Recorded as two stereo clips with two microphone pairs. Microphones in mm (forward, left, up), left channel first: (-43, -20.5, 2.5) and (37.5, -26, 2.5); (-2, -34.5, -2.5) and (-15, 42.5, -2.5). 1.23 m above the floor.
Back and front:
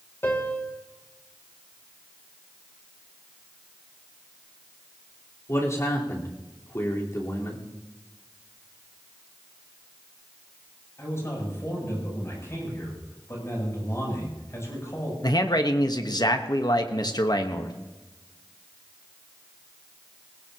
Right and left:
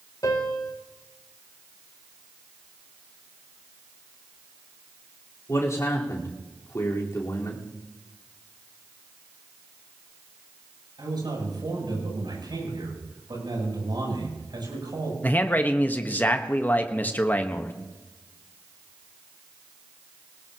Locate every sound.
0.2 s a piano: 120° right, 3 m
5.5 s a man speaking: 130° right, 4 m
11.0 s a man speaking: 120° left, 8.5 m
15.2 s a man speaking: 150° right, 1.3 m